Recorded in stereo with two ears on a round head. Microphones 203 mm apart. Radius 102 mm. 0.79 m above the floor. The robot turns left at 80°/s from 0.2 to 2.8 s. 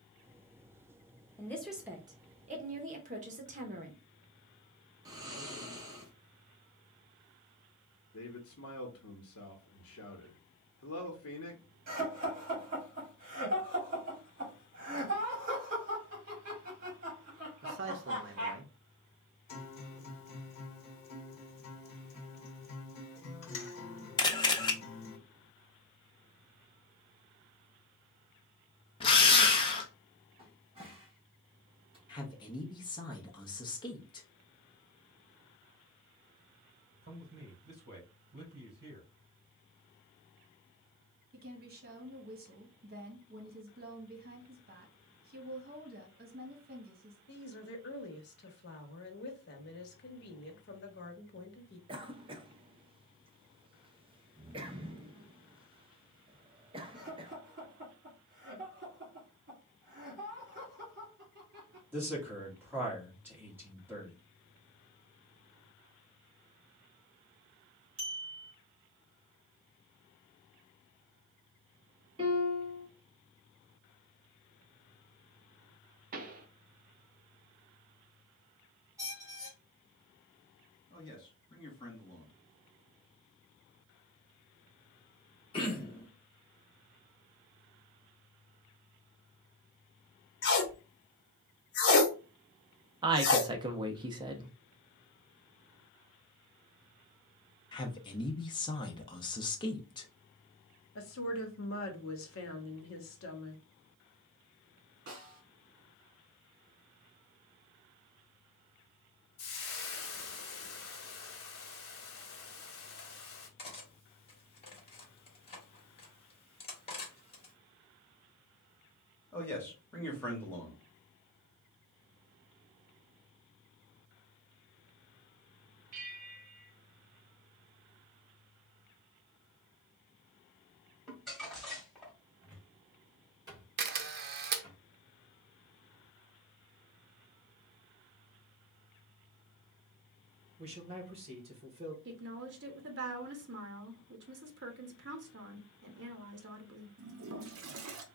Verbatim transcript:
In this respect, it nearly approaches a tamarin. David smiled to himself and shouted, "Hello, Phoenix." Precisely, my boy. Have any beside us escaped? Come with me, this way. Lippy is here. He can be shown a whistle, then, when it is blown behind his back, he will hold up as many fingers as... These are the earliest to flower, and with them it is convenient from the garden point of view. This occurred prior to eighteen thirty. Oh yes, bring your friend along. I guess I can wait, he said. Have any beside us escaped? A sort of mud was found in his stomach. Oh yes, bring your friend along. We shall now proceed to fulfill... He acknowledged it with a bow and a smile, which Missus Perkins pounced on and analyzed audibly.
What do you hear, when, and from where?
1.4 s a woman speaking: 25° left, 0.8 m; by 4.0 s 90° right, 0.8 m
5.0 s snoring: 15° right (ahead or behind), 0.7 m
8.1 s a man speaking: 65° left (ahead or behind), 1.0 m
11.9 s laughter: 40° right (ahead or behind), 2 m
17.6 s a man speaking: 55° right (ahead or behind), 0.6 m
19.5 s a guitar: 80° left, 1.3 m
24.2 s a camera shutter: 20° left (ahead or behind), 0.6 m
29.0 s a drill: 25° left (ahead or behind), 0.6 m
30.4 s a cupboard door: 25° right (ahead or behind), 1.1 m
32.1 s a man speaking: 20° left (ahead or behind), 0.9 m
37.0 s a man speaking: 45° right (ahead or behind), 2.5 m
41.3 s a woman speaking: 40° right (ahead or behind), 1.1 m
47.3 s a woman speaking: 50° left (ahead or behind), 1.0 m
51.9 s a cough: 25° right (ahead or behind), 0.5 m
56.9 s laughter: 45° right (ahead or behind), 2.5 m
61.9 s a man speaking: 10° right (ahead or behind), 1.6 m
68.0 s a clink: 5° right (ahead or behind), 2.5 m
72.2 s a piano: 25° right (ahead or behind), 1.7 m
76.1 s a pop: 40° right (ahead or behind), 0.6 m
79.0 s a squeak: 15° right (ahead or behind), 2 m
80.9 s a man speaking: 20° left (ahead or behind), 1.6 m
85.5 s throat clearing: 20° left (ahead or behind), 1.1 m
90.4 s tape being pulled: 50° left (ahead or behind), 0.9 m
93.0 s a woman speaking: 20° right (ahead or behind), 0.6 m
97.7 s a man speaking: 20° left (ahead or behind), 0.7 m
101.0 s a woman speaking: 65° left (ahead or behind), 1.0 m
105.1 s a snare drum: 50° right (ahead or behind), 1.7 m
109.4 s frying: 65° left (ahead or behind), 1.2 m
113.6 s cutlery clinking: 25° left (ahead or behind), 1.1 m
119.3 s a man speaking: 10° left (ahead or behind), 1.4 m
125.9 s a bell: 40° right (ahead or behind), 0.6 m
131.1 s crumpling: centre (ahead or behind), 1.4 m
132.4 s a cupboard door: 20° right (ahead or behind), 2.5 m
133.8 s a camera shutter: 45° right (ahead or behind), 0.5 m
140.6 s a man speaking: 30° right (ahead or behind), 1.2 m
142.1 s a woman speaking: 50° right (ahead or behind), 0.9 m
147.0 s a toilet flushing: 65° right (ahead or behind), 0.7 m